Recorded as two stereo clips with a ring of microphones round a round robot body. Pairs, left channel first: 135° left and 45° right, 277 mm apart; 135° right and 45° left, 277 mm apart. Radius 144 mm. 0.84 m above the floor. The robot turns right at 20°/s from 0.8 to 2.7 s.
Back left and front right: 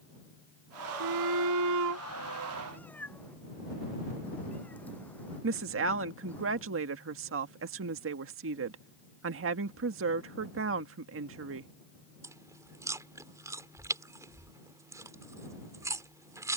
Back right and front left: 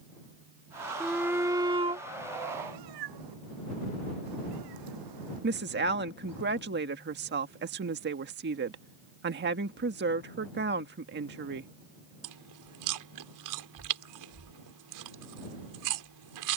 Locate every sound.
1.0 s a shout: 45° right; by 2.0 s 25° right
2.7 s a cat meowing: 50° left
5.4 s a woman speaking: 5° right
12.2 s chewing: 35° left